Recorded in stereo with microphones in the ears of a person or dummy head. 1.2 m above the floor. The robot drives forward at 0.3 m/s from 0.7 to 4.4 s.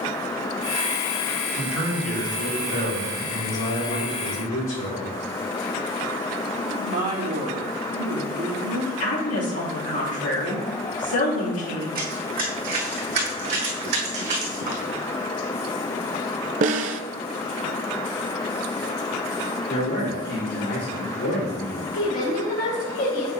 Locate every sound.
1.6 s a man speaking: 75° left (ahead or behind), 3.5 m; by 5.1 s 65° left (ahead or behind), 3.5 m
6.6 s a woman speaking: 60° right (ahead or behind), 2.5 m
9.0 s a woman speaking: 80° left, 3.5 m
11.9 s running footsteps: 40° right (ahead or behind), 2.5 m; by 14.8 s 55° right (ahead or behind), 2 m
16.6 s a snare drum: 45° right (ahead or behind), 0.6 m
19.7 s a man speaking: 60° left (ahead or behind), 3 m
21.9 s a woman speaking: 75° left (ahead or behind), 3 m